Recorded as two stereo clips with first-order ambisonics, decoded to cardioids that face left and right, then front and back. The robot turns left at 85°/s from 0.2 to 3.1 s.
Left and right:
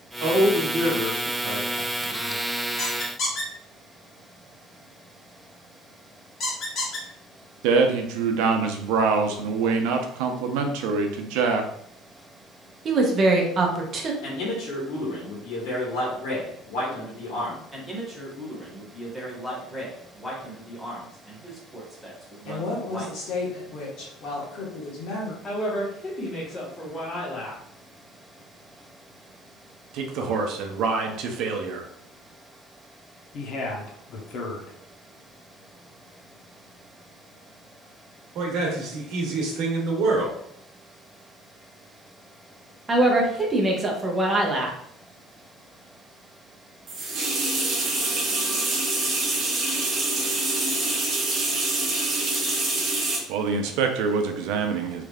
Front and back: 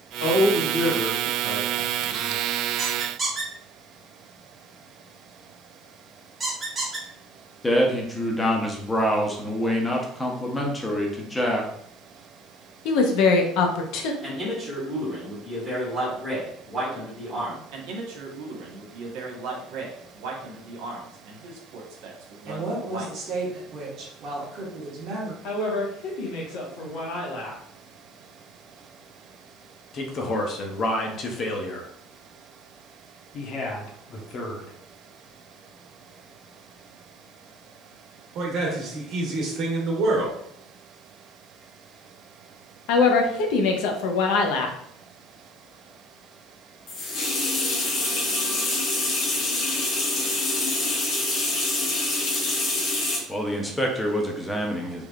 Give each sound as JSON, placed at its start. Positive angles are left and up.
{"t": 0.2, "sound": "a man speaking", "azimuth_deg": -30, "distance_m": 1.8}
{"t": 2.8, "sound": "a squeak", "azimuth_deg": 135, "distance_m": 0.9}
{"t": 7.6, "sound": "a man speaking", "azimuth_deg": -80, "distance_m": 0.7}
{"t": 12.8, "sound": "a woman speaking", "azimuth_deg": -25, "distance_m": 0.7}
{"t": 14.2, "sound": "a man speaking", "azimuth_deg": 90, "distance_m": 1.6}
{"t": 17.7, "sound": "a man speaking", "azimuth_deg": 175, "distance_m": 1.2}
{"t": 22.4, "sound": "a woman speaking", "azimuth_deg": 130, "distance_m": 1.3}
{"t": 25.4, "sound": "a woman speaking", "azimuth_deg": 20, "distance_m": 1.2}
{"t": 29.9, "sound": "a man speaking", "azimuth_deg": -55, "distance_m": 0.6}
{"t": 33.3, "sound": "a man speaking", "azimuth_deg": 45, "distance_m": 0.8}
{"t": 38.4, "sound": "a man speaking", "azimuth_deg": -130, "distance_m": 1.2}
{"t": 42.9, "sound": "a woman speaking", "azimuth_deg": -15, "distance_m": 0.7}
{"t": 46.9, "sound": "a running tap", "azimuth_deg": -35, "distance_m": 0.8}
{"t": 53.3, "sound": "a man speaking", "azimuth_deg": -80, "distance_m": 0.5}